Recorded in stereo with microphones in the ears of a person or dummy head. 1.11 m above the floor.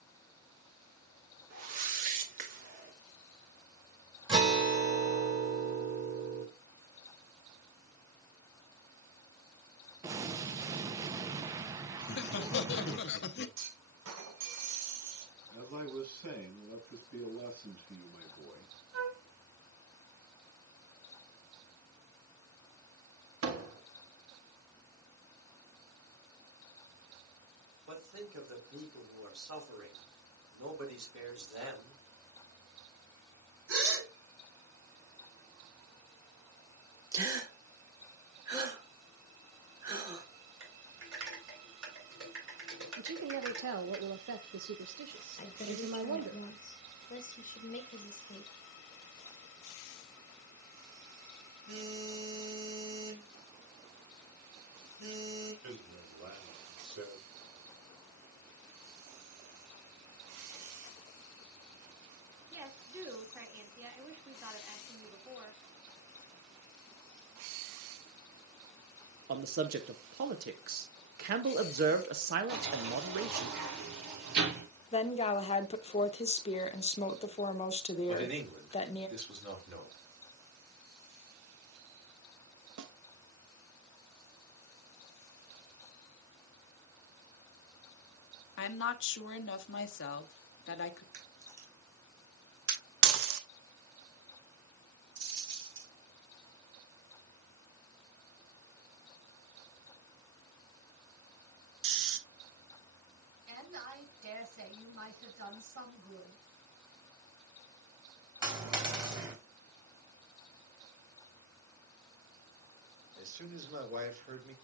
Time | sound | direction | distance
1.5 | a whoosh | 50° right (ahead or behind) | 2 m
4.3 | a guitar | 25° right (ahead or behind) | 1.6 m
10.0 | an explosion | 20° right (ahead or behind) | 0.6 m
12.0 | laughter | 55° left (ahead or behind) | 0.8 m
13.6 | a clunk | 80° right | 2.5 m
15.5 | a man speaking | 85° right | 5 m
18.9 | a flute | 85° right | 4.5 m
23.4 | a door slam | 90° right | 1.6 m
27.9 | a man speaking | 80° right | 5 m
33.7 | a gasp | 75° right (ahead or behind) | 6 m
37.1 | a gasp | 20° right (ahead or behind) | 3 m
40.6 | typing on a keyboard | 70° right (ahead or behind) | 4 m
43.0 | a woman speaking | 75° right (ahead or behind) | 0.7 m
45.4 | a woman speaking | 40° left (ahead or behind) | 0.8 m
51.7 | a phone buzzing | 85° right | 3 m
55.6 | a man speaking | 65° right (ahead or behind) | 3.5 m
62.5 | a woman speaking | 15° right (ahead or behind) | 1.5 m
69.3 | a man speaking | 50° right (ahead or behind) | 0.7 m
72.5 | a sliding door | 60° right (ahead or behind) | 5 m
74.9 | a woman speaking | 30° left (ahead or behind) | 0.7 m
78.1 | a man speaking | 60° right (ahead or behind) | 3 m
82.8 | a snare drum | 70° right (ahead or behind) | 0.8 m
88.6 | a woman speaking | 65° left (ahead or behind) | 0.9 m
91.1 | a camera shutter | 85° right | 3 m
93.0 | dishes clattering | 70° right (ahead or behind) | 1.1 m
95.2 | a dropped coin | 80° right | 6.5 m
101.8 | snoring | 65° right (ahead or behind) | 0.8 m
103.5 | a woman speaking | 75° right (ahead or behind) | 6.5 m
108.4 | a dropped coin | 20° right (ahead or behind) | 1.7 m
113.2 | a man speaking | 45° right (ahead or behind) | 2 m